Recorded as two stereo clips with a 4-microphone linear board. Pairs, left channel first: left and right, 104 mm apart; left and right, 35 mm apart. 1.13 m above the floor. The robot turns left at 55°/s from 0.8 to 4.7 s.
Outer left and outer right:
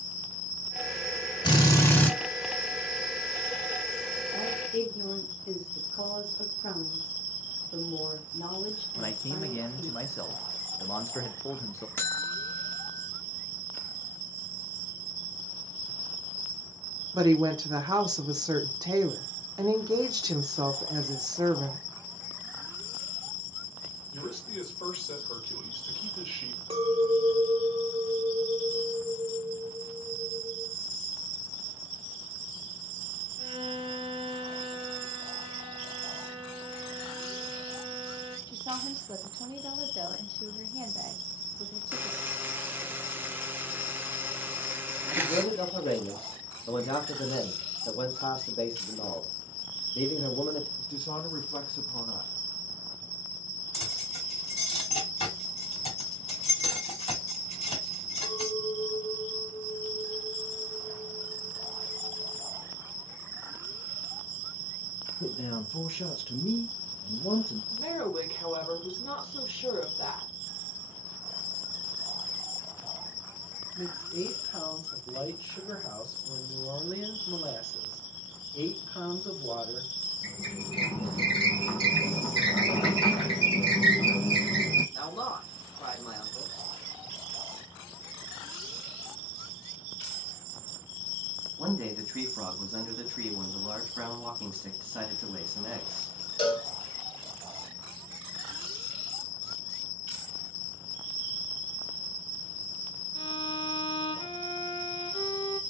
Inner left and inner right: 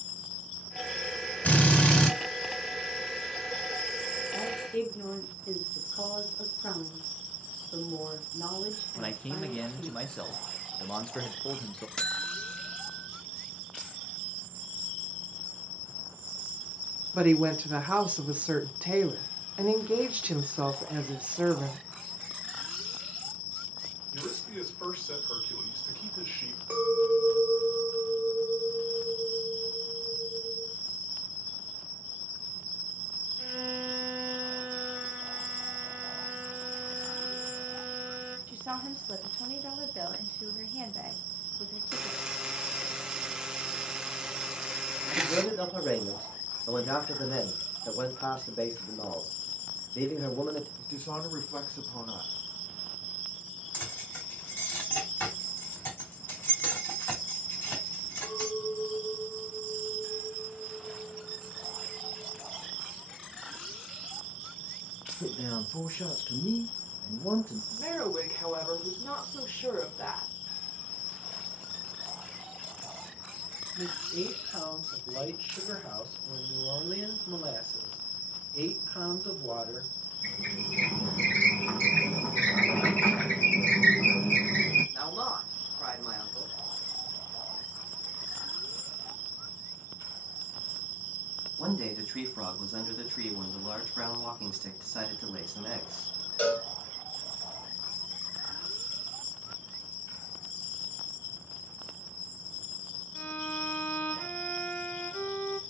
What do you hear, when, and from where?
1.4 s a drill: 50° left, 1.4 m; by 2.1 s 10° left, 1.4 m
4.3 s a woman speaking: 75° left (ahead or behind), 2 m; by 10.0 s 70° left (ahead or behind), 2 m
9.0 s a man speaking: 25° left (ahead or behind), 0.6 m
12.0 s a buzzer: 20° left (ahead or behind), 0.7 m
17.1 s a woman speaking: 40° right (ahead or behind), 0.7 m
24.1 s a man speaking: 75° left (ahead or behind), 2.5 m
26.7 s a clink: 65° right (ahead or behind), 1.3 m
33.4 s a violin: 60° right (ahead or behind), 1.3 m
38.5 s a woman speaking: 45° right (ahead or behind), 1.1 m
41.9 s a buzzer: 20° right (ahead or behind), 0.6 m
45.1 s a man speaking: 65° left (ahead or behind), 1.2 m
50.8 s a man speaking: 50° left (ahead or behind), 1.0 m
53.7 s keys jangling: 85° left, 2 m
58.2 s a clink: 50° left (ahead or behind), 1.4 m
65.2 s a man speaking: 85° left, 0.8 m
67.7 s a woman speaking: 65° left (ahead or behind), 1.6 m
73.8 s a woman speaking: 40° left (ahead or behind), 1.3 m
80.2 s a squeak: 60° left (ahead or behind), 2 m
84.9 s a man speaking: 55° left (ahead or behind), 1.7 m
91.6 s a man speaking: 15° right (ahead or behind), 1.7 m
96.4 s a cowbell: 60° left (ahead or behind), 1.5 m
103.2 s a violin: 60° left (ahead or behind), 0.6 m